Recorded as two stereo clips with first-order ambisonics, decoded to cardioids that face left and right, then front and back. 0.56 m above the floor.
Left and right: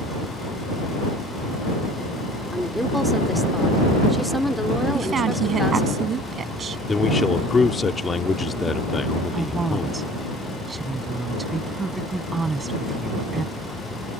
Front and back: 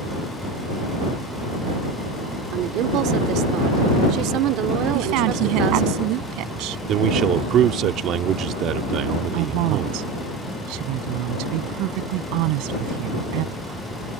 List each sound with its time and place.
2.5 s a woman speaking: straight behind
4.9 s a woman speaking: 155° right
6.9 s a man speaking: 160° left
9.3 s a woman speaking: 170° right